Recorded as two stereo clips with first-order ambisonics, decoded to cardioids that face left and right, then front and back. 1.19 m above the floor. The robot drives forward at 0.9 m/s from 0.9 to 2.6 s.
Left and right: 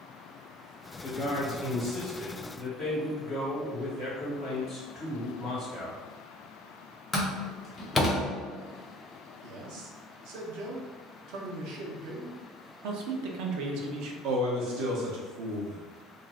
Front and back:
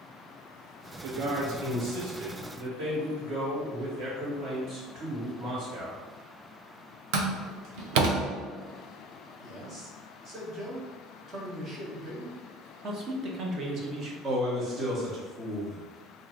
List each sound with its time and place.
1.0 s a man speaking: 155° left, 0.8 m; by 6.0 s 170° left, 2 m
7.1 s a door slam: 165° left, 0.8 m
9.4 s a man speaking: 110° right, 1.0 m
12.8 s a man speaking: 120° right, 0.7 m
14.2 s a man speaking: 115° right, 0.8 m